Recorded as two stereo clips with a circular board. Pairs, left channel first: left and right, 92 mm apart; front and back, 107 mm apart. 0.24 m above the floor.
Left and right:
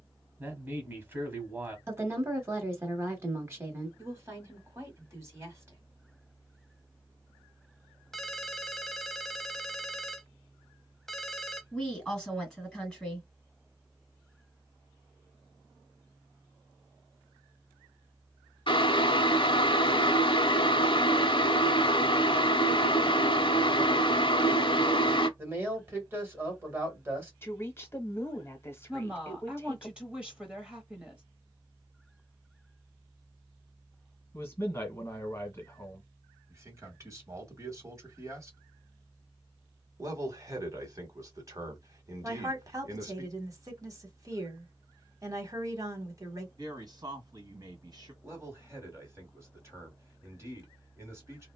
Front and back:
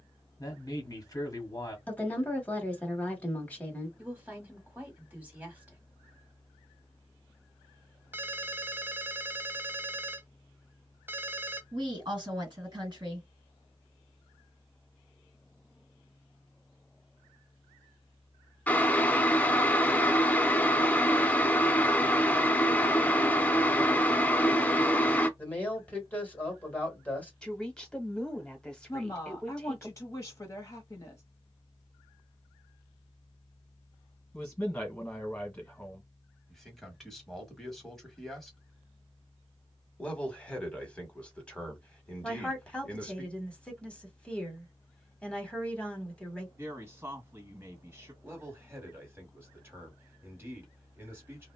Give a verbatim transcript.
That made me fairly wild. Of the number of letters that arrived in Monkshaven, you will find him quite enthusiastic. We also went to the country. The mail picked us up about dusk. To reach the moon at this rate, Mama, it would I take want you to wish for their happiness. It was midnight when I arrived at home. You think I'm too small to be a soldier, he asked. Level-headed, I think, was the term. Indeed, my heart palpitated in the, in the sickness of fear, and I hurried on with irregular... Very softly, you may be sure. Level-headed, I think, was the term. Indeed, in the speech...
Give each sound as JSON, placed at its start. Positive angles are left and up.
{"t": 0.4, "sound": "a man speaking", "azimuth_deg": -30, "distance_m": 1.3}
{"t": 1.9, "sound": "a woman speaking", "azimuth_deg": -60, "distance_m": 1.0}
{"t": 4.0, "sound": "a woman speaking", "azimuth_deg": -115, "distance_m": 1.6}
{"t": 8.1, "sound": "a ringtone", "azimuth_deg": 170, "distance_m": 0.6}
{"t": 11.7, "sound": "a woman speaking", "azimuth_deg": 170, "distance_m": 1.9}
{"t": 18.7, "sound": "boiling", "azimuth_deg": 75, "distance_m": 0.6}
{"t": 25.4, "sound": "a man speaking", "azimuth_deg": -55, "distance_m": 1.6}
{"t": 27.4, "sound": "a woman speaking", "azimuth_deg": 75, "distance_m": 1.0}
{"t": 28.9, "sound": "a woman speaking", "azimuth_deg": -20, "distance_m": 1.0}
{"t": 34.3, "sound": "a man speaking", "azimuth_deg": 70, "distance_m": 1.6}
{"t": 36.5, "sound": "a man speaking", "azimuth_deg": -85, "distance_m": 1.2}
{"t": 40.0, "sound": "a man speaking", "azimuth_deg": -75, "distance_m": 1.2}
{"t": 42.2, "sound": "a woman speaking", "azimuth_deg": -75, "distance_m": 1.2}
{"t": 46.6, "sound": "a woman speaking", "azimuth_deg": -120, "distance_m": 1.7}
{"t": 48.2, "sound": "a man speaking", "azimuth_deg": -125, "distance_m": 1.6}